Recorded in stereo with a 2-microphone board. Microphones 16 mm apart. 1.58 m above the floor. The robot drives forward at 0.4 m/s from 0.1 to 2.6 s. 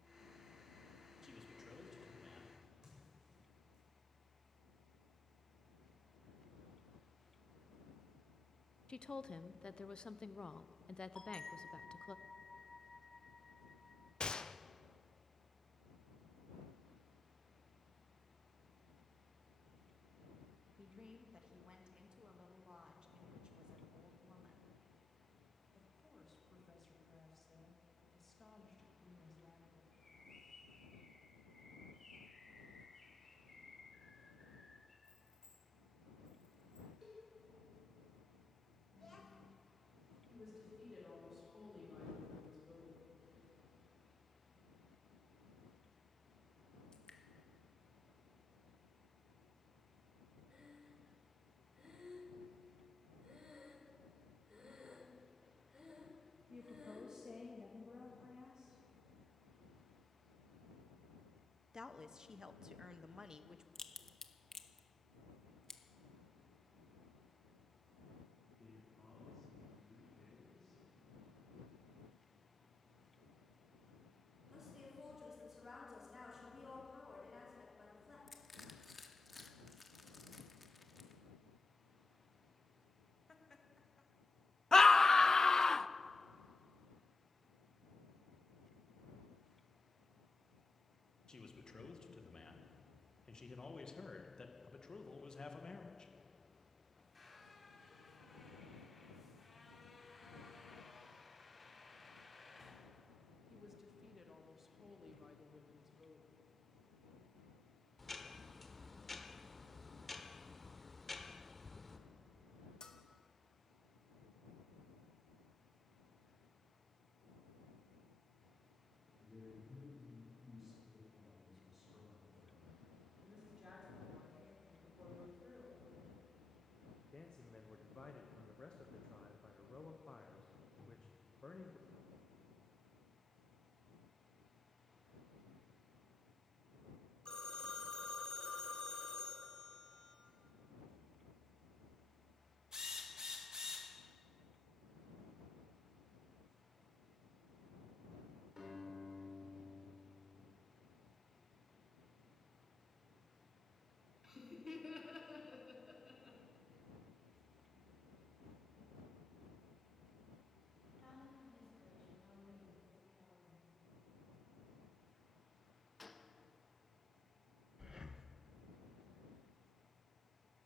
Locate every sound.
1.2 s a man speaking: 30° right (ahead or behind), 2 m; by 2.5 s 25° right (ahead or behind), 2.5 m
2.6 s a crack: 40° right (ahead or behind), 6.5 m
8.9 s a woman speaking: 70° left (ahead or behind), 0.5 m
11.2 s a bell: 45° left (ahead or behind), 0.9 m
14.2 s a gunshot: 75° left (ahead or behind), 0.5 m
20.8 s a woman speaking: 80° right, 1.8 m
25.8 s a woman speaking: 15° left (ahead or behind), 2 m
29.9 s a bird: 25° left (ahead or behind), 7.5 m
35.0 s keys jangling: 45° right (ahead or behind), 2.5 m
37.0 s a cowbell: 15° right (ahead or behind), 7 m
39.0 s a child speaking: 20° left (ahead or behind), 1.2 m
40.3 s a woman speaking: 10° right (ahead or behind), 6.5 m
46.9 s dripping: 50° left (ahead or behind), 1.2 m
50.5 s breathing: 50° right (ahead or behind), 1.8 m
56.5 s a woman speaking: 40° right (ahead or behind), 2.0 m
61.7 s a woman speaking: 40° right (ahead or behind), 0.8 m
63.8 s a crack: 20° left (ahead or behind), 0.8 m
68.6 s a man speaking: 15° left (ahead or behind), 3.5 m
74.5 s a woman speaking: 20° right (ahead or behind), 3.5 m
78.3 s crushing: 5° right (ahead or behind), 1.3 m
83.3 s laughter: 20° left (ahead or behind), 1.6 m
84.7 s a scream: 40° left (ahead or behind), 0.5 m
91.3 s a man speaking: 45° left (ahead or behind), 1.7 m
96.9 s a squeak: centre (ahead or behind), 2.5 m
103.5 s a woman speaking: 15° right (ahead or behind), 1.3 m
108.0 s ticking: 10° left (ahead or behind), 1.3 m
112.8 s a bell: 50° left (ahead or behind), 1.1 m
119.2 s a man speaking: 15° right (ahead or behind), 5.5 m
123.2 s a woman speaking: 45° right (ahead or behind), 5 m
127.1 s a man speaking: 75° left (ahead or behind), 1.0 m
130.8 s a cupboard door: 60° left (ahead or behind), 2.0 m
137.2 s a phone ringing: 70° left (ahead or behind), 2.5 m
142.7 s a drill: 35° right (ahead or behind), 2 m
148.6 s a guitar: 25° right (ahead or behind), 4.5 m
154.2 s laughter: 30° right (ahead or behind), 3 m
161.0 s a woman speaking: 50° left (ahead or behind), 6.5 m
166.0 s a gunshot: 10° left (ahead or behind), 0.9 m
167.8 s breathing: 40° right (ahead or behind), 0.8 m